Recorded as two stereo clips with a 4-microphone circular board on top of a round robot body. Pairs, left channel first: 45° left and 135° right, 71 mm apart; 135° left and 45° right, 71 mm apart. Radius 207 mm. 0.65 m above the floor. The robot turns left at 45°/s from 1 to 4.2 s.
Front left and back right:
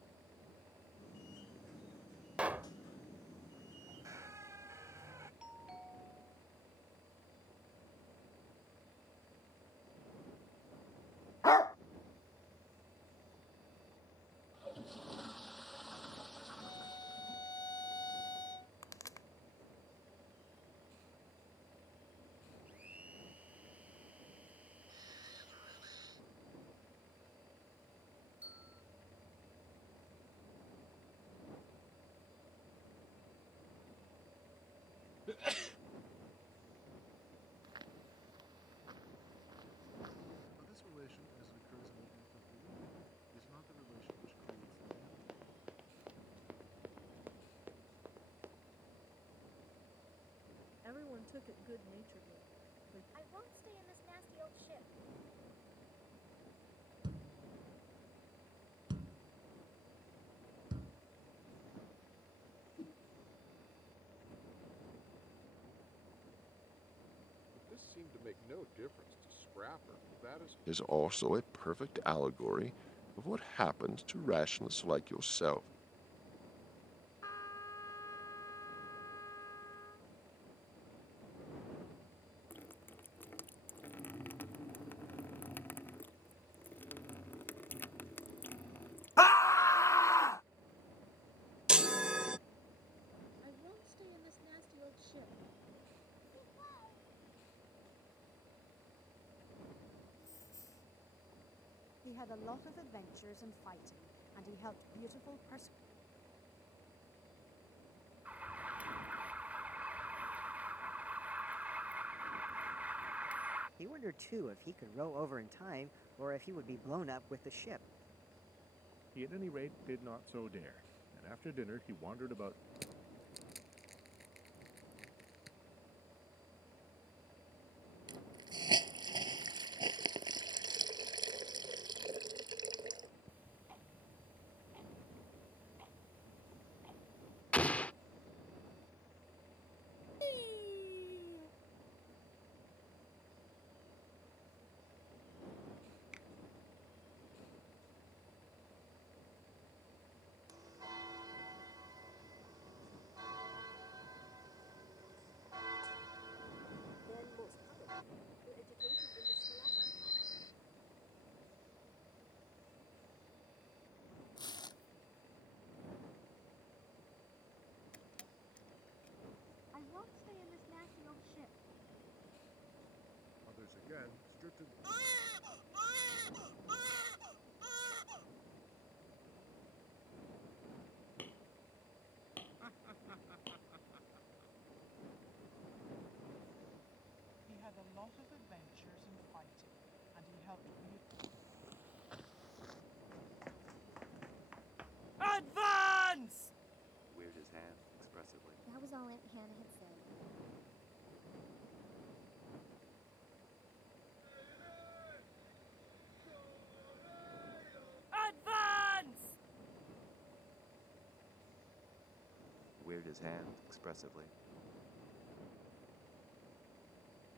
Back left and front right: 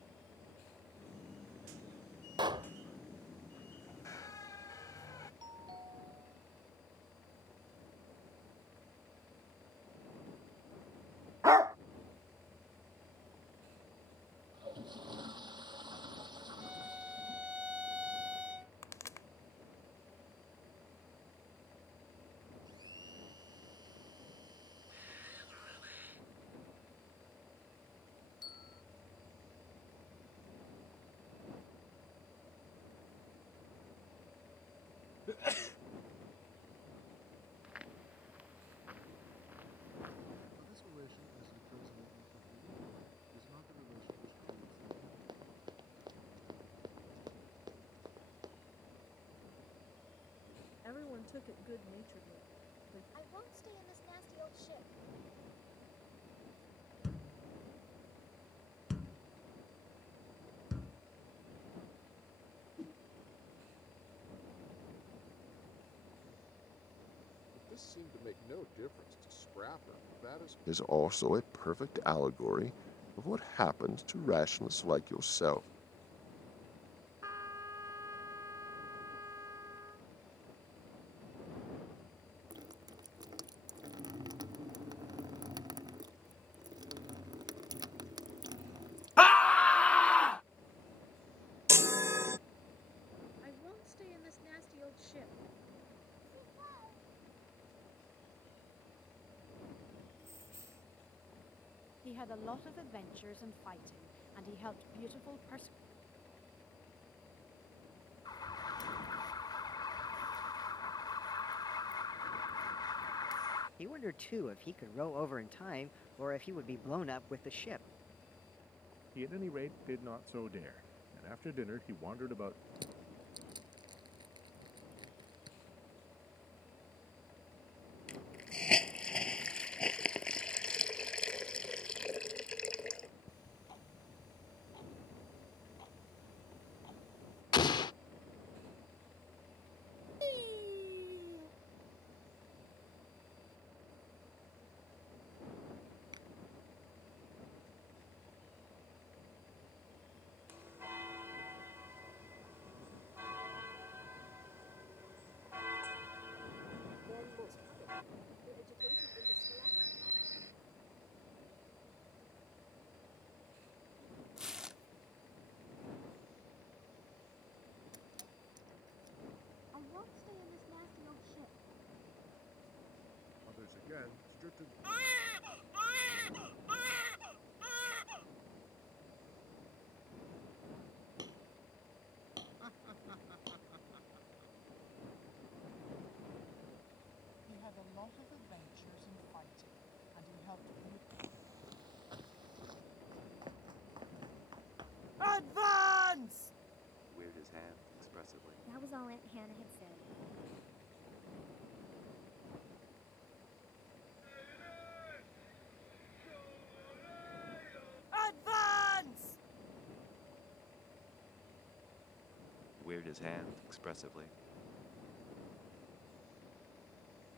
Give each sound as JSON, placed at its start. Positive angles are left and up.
{"t": 2.4, "sound": "a pop", "azimuth_deg": -60}
{"t": 3.8, "sound": "a squeak", "azimuth_deg": -165}
{"t": 5.4, "sound": "a doorbell", "azimuth_deg": -55}
{"t": 11.4, "sound": "a dog barking", "azimuth_deg": 0}
{"t": 14.5, "sound": "a toilet flushing", "azimuth_deg": -45}
{"t": 16.6, "sound": "a violin", "azimuth_deg": 30}
{"t": 18.8, "sound": "a pop", "azimuth_deg": 85}
{"t": 22.6, "sound": "a blender", "azimuth_deg": -65}
{"t": 24.9, "sound": "a shout", "azimuth_deg": -110}
{"t": 28.4, "sound": "a bell", "azimuth_deg": 155}
{"t": 35.3, "sound": "a sneeze", "azimuth_deg": 150}
{"t": 37.6, "sound": "footsteps", "azimuth_deg": -120}
{"t": 40.6, "sound": "a man speaking", "azimuth_deg": -45}
{"t": 44.1, "sound": "running footsteps", "azimuth_deg": -50}
{"t": 50.8, "sound": "a woman speaking", "azimuth_deg": 175}
{"t": 53.1, "sound": "a woman speaking", "azimuth_deg": 160}
{"t": 57.0, "sound": "a thud", "azimuth_deg": -135}
{"t": 62.8, "sound": "a whoosh", "azimuth_deg": 40}
{"t": 67.5, "sound": "a man speaking", "azimuth_deg": 160}
{"t": 70.7, "sound": "a man speaking", "azimuth_deg": 125}
{"t": 77.2, "sound": "a trumpet", "azimuth_deg": 0}
{"t": 82.5, "sound": "dripping", "azimuth_deg": -15}
{"t": 89.2, "sound": "a scream", "azimuth_deg": 65}
{"t": 91.7, "sound": "a chime", "azimuth_deg": -65}
{"t": 93.4, "sound": "a woman speaking", "azimuth_deg": -130}
{"t": 96.3, "sound": "a child speaking", "azimuth_deg": 0}
{"t": 100.2, "sound": "keys jangling", "azimuth_deg": 5}
{"t": 102.0, "sound": "a woman speaking", "azimuth_deg": 70}
{"t": 108.2, "sound": "an alarm", "azimuth_deg": 155}
{"t": 113.8, "sound": "a man speaking", "azimuth_deg": -160}
{"t": 119.2, "sound": "a man speaking", "azimuth_deg": -85}
{"t": 122.8, "sound": "crushing", "azimuth_deg": -45}
{"t": 128.1, "sound": "a hiss", "azimuth_deg": -150}
{"t": 133.3, "sound": "ticking", "azimuth_deg": 160}
{"t": 137.5, "sound": "an explosion", "azimuth_deg": 120}
{"t": 140.2, "sound": "singing", "azimuth_deg": 0}
{"t": 146.1, "sound": "a finger snap", "azimuth_deg": -55}
{"t": 150.5, "sound": "a bell", "azimuth_deg": -105}
{"t": 157.0, "sound": "a woman speaking", "azimuth_deg": -10}
{"t": 158.8, "sound": "a bird", "azimuth_deg": 5}
{"t": 164.4, "sound": "tearing paper", "azimuth_deg": 35}
{"t": 167.9, "sound": "a camera shutter", "azimuth_deg": -30}
{"t": 169.7, "sound": "a woman speaking", "azimuth_deg": -60}
{"t": 173.4, "sound": "a man speaking", "azimuth_deg": -90}
{"t": 174.8, "sound": "a baby crying", "azimuth_deg": -115}
{"t": 181.2, "sound": "hammering", "azimuth_deg": -20}
{"t": 182.6, "sound": "laughter", "azimuth_deg": -75}
{"t": 187.5, "sound": "a woman speaking", "azimuth_deg": 150}
{"t": 191.1, "sound": "footsteps", "azimuth_deg": -110}
{"t": 193.1, "sound": "running footsteps", "azimuth_deg": -35}
{"t": 195.2, "sound": "a shout", "azimuth_deg": -50}
{"t": 197.1, "sound": "a man speaking", "azimuth_deg": -85}
{"t": 198.7, "sound": "a woman speaking", "azimuth_deg": -110}
{"t": 204.2, "sound": "singing", "azimuth_deg": -155}
{"t": 208.1, "sound": "a shout", "azimuth_deg": 165}
{"t": 212.8, "sound": "a man speaking", "azimuth_deg": -130}